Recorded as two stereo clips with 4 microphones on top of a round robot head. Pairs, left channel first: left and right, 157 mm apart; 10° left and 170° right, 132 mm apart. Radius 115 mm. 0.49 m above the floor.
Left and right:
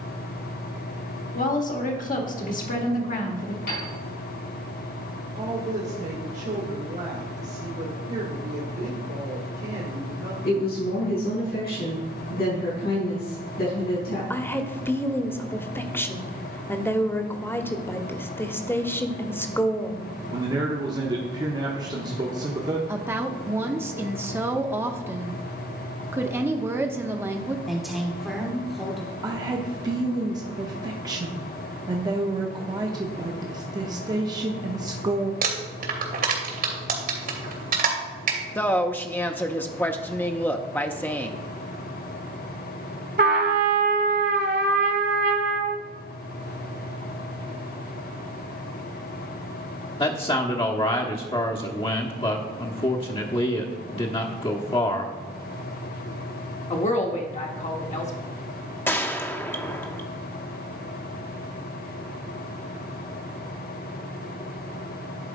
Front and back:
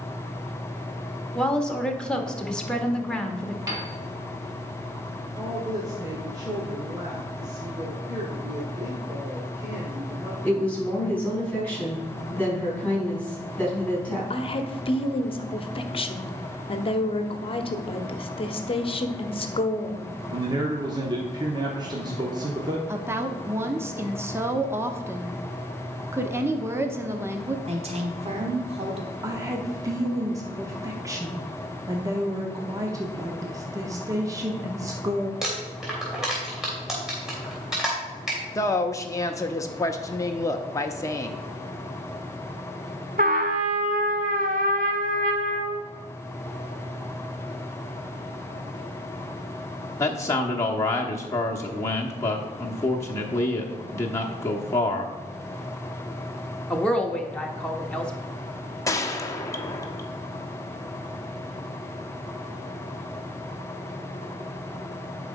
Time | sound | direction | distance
1.4 | a woman speaking | 95° left | 1.5 m
3.7 | a piano | 125° left | 4.5 m
5.4 | a woman speaking | 115° right | 1.6 m
10.4 | a woman speaking | 85° left | 4.5 m
14.3 | a woman speaking | 20° left | 1.0 m
20.3 | a man speaking | 140° right | 1.1 m
22.9 | a woman speaking | 140° right | 0.8 m
27.6 | a woman speaking | straight behind | 1.1 m
29.2 | a woman speaking | 130° right | 0.8 m
35.4 | crumpling | 85° right | 3 m
38.5 | a woman speaking | 30° left | 0.7 m
43.2 | a trumpet | 130° right | 0.6 m
50.0 | a man speaking | 65° left | 1.2 m
56.7 | a woman speaking | 90° left | 1.2 m
58.9 | a gunshot | 35° left | 1.0 m